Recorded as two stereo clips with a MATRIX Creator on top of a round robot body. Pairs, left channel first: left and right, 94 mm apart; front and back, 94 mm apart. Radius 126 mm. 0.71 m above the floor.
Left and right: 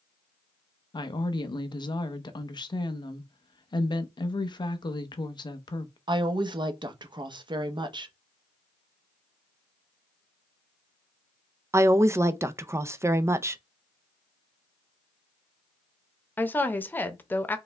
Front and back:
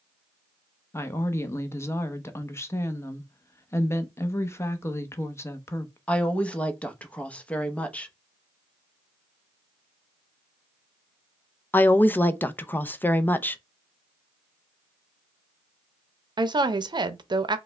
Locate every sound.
0.9 s a woman speaking: 60° left, 0.9 m
6.1 s a woman speaking: 75° right, 0.9 m
11.7 s a woman speaking: 55° right, 0.6 m
16.4 s a woman speaking: 155° left, 0.8 m